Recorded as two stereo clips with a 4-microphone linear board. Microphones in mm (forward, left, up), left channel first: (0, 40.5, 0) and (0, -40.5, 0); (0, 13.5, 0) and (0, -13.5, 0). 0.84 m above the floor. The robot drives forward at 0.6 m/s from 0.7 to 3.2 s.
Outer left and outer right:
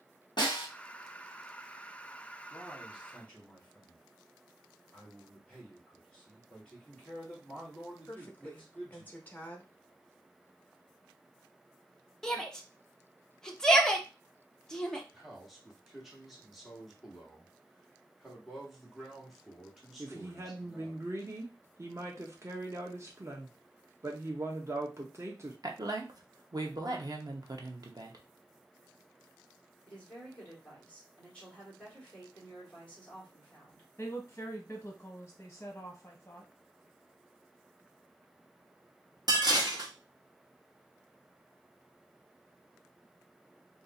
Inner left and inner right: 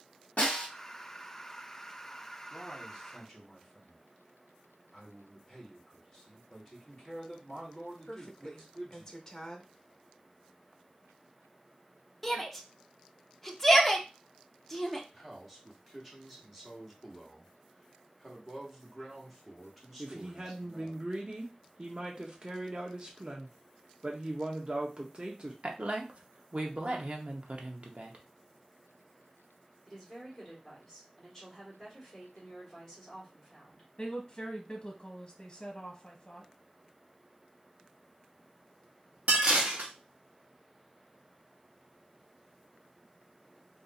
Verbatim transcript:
Rise, Sancho, my friend. I will repay your courtesy by taking care that my lord the Duke makes good. Answered Tad. Damn it! Damn it! Damn it! House with kitchens and cellars below had above the ground floor two stories. If he hadn't been greedy, he might have carried out his plan. But he wanted our potatoes. At length, we bled him and put him to bed. It is very good advice, and it shall have a better fate than your advice has often found. They looked very biblical as they set off, I thought.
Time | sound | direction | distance
0.4 | a snare drum | 70° left (ahead or behind) | 1.8 m
2.5 | a man speaking | 20° left (ahead or behind) | 1.8 m
8.1 | a woman speaking | 20° left (ahead or behind) | 0.8 m
12.2 | a shout | 10° left (ahead or behind) | 0.7 m
15.1 | a man speaking | centre (ahead or behind) | 1.4 m
20.0 | a woman speaking | 35° right (ahead or behind) | 0.7 m
25.6 | a woman speaking | 50° right (ahead or behind) | 0.8 m
29.9 | a woman speaking | 15° left (ahead or behind) | 1.8 m
34.0 | a woman speaking | 25° left (ahead or behind) | 0.7 m
39.3 | dishes clattering | 55° right (ahead or behind) | 0.8 m